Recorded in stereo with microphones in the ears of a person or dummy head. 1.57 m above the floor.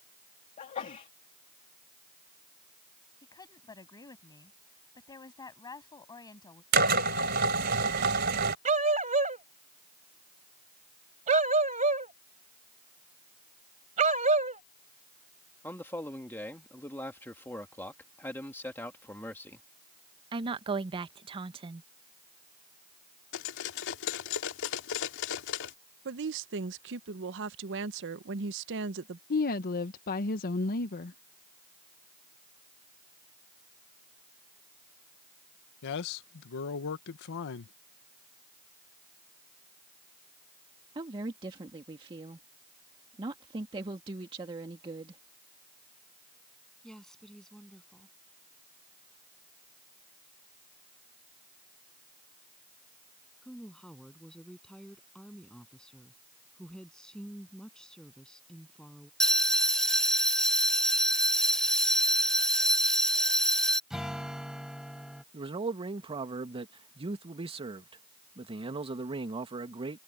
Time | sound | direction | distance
0.6 | a sneeze | 40° left (ahead or behind) | ?
3.2 | a woman speaking | 20° left (ahead or behind) | ?
6.7 | a drill | 60° right (ahead or behind) | ?
8.7 | a dog barking | 40° right (ahead or behind) | ?
15.6 | a man speaking | 10° left (ahead or behind) | ?
20.3 | a woman speaking | 30° right (ahead or behind) | ?
23.3 | cutlery clinking | 75° left (ahead or behind) | ?
26.1 | a woman speaking | 70° right (ahead or behind) | ?
29.3 | a woman speaking | 50° left (ahead or behind) | ?
35.8 | a man speaking | 70° left (ahead or behind) | ?
41.0 | a woman speaking | 30° right (ahead or behind) | ?
46.8 | a woman speaking | centre (ahead or behind) | ?
53.4 | a woman speaking | 5° left (ahead or behind) | ?
59.2 | a bell | 5° left (ahead or behind) | ?
63.9 | a guitar | 5° right (ahead or behind) | ?
65.3 | a man speaking | 35° right (ahead or behind) | ?